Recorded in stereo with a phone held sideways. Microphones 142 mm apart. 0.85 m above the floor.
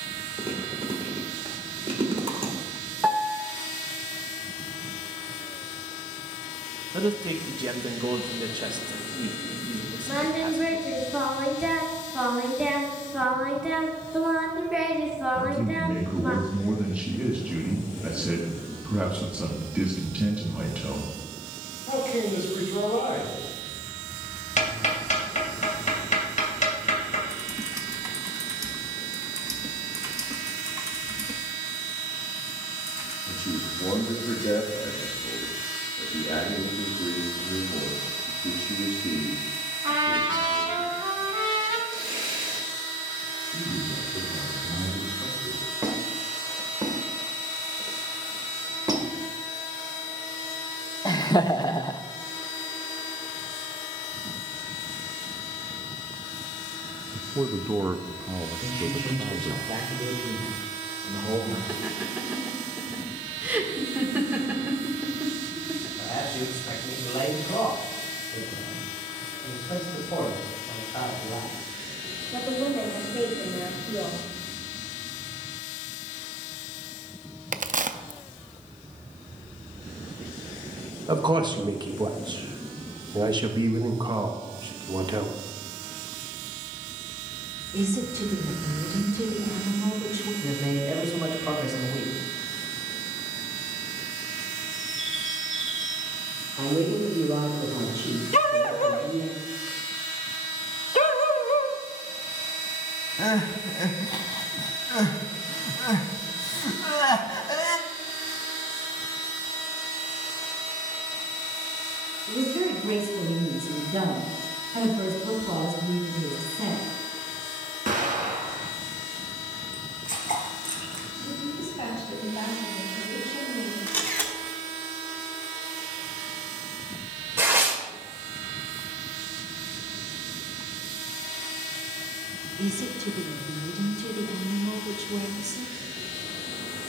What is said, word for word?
Let us take the gems and gold from the chest. London Bridge is falling down, falling down, falling down. The London Bridge is falling down. You make her worth more than she is, Judy. I said, perhaps with some discontent in my tone. How came this bridge alive? When she was warned of her death, I suppose, at the agony of her grief and remorse, which she received. Before the door of the palace was a closet. Back into the room, in the whole night. Perhaps you expect me to lay the cloth. And place the portrait on top of the light. But the women have faith in their appeal. Of course you may keep watch, and I shall be within call should you want help. Is it to be a burden to the animal which we have made ever so much progress in a week? I'm waiting for the arrival of my chief. It was very gracefully and easily done, and a burst of applause greeted his assent. Would you dispatch the ambassador to the chamber? Is it to be a burden to the animal which wears it?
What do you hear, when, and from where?
0.4 s chewing: 40° right (ahead or behind), 1.9 m
3.0 s a piano: 5° right (ahead or behind), 1.0 m
6.9 s a man speaking: 35° right (ahead or behind), 1.0 m
10.1 s singing: 5° right (ahead or behind), 2.5 m
15.3 s a man speaking: 10° right (ahead or behind), 1.5 m
21.9 s a man speaking: 70° left (ahead or behind), 4 m
24.6 s ticking: 60° left (ahead or behind), 2.5 m
27.3 s typing on a keyboard: 20° right (ahead or behind), 1.4 m
33.3 s a man speaking: 35° left (ahead or behind), 1.6 m
39.8 s a trumpet: 35° right (ahead or behind), 4 m
41.9 s tearing paper: 30° right (ahead or behind), 2 m
43.5 s a man speaking: 50° left (ahead or behind), 2.5 m
45.8 s a squeak: 25° right (ahead or behind), 1.9 m
51.0 s laughter: 30° left (ahead or behind), 0.6 m
57.1 s a man speaking: 20° right (ahead or behind), 0.6 m
58.6 s a man speaking: 35° right (ahead or behind), 2 m
61.7 s laughter: 15° right (ahead or behind), 1.9 m
66.0 s a man speaking: 35° left (ahead or behind), 5 m
72.3 s a woman speaking: 15° left (ahead or behind), 4.5 m
77.5 s a crack: 65° right (ahead or behind), 0.6 m
81.1 s a man speaking: 30° right (ahead or behind), 1.1 m
87.7 s a woman speaking: 20° right (ahead or behind), 2.5 m
90.4 s a man speaking: centre (ahead or behind), 3.5 m
94.7 s a bird: centre (ahead or behind), 1.8 m
96.6 s a woman speaking: 25° right (ahead or behind), 4 m
98.3 s a dog barking: 55° left (ahead or behind), 0.7 m
103.2 s crying: 30° left (ahead or behind), 0.9 m
112.3 s a woman speaking: 45° right (ahead or behind), 5 m
117.9 s an explosion: 65° right (ahead or behind), 1.7 m
119.7 s footsteps: 70° left (ahead or behind), 2 m; by 121.1 s 65° left (ahead or behind), 2.5 m
121.2 s a woman speaking: 45° left (ahead or behind), 4.5 m
123.9 s a camera shutter: 15° left (ahead or behind), 1.5 m
127.4 s tearing paper: 15° right (ahead or behind), 1.7 m
132.6 s a woman speaking: 55° right (ahead or behind), 1.5 m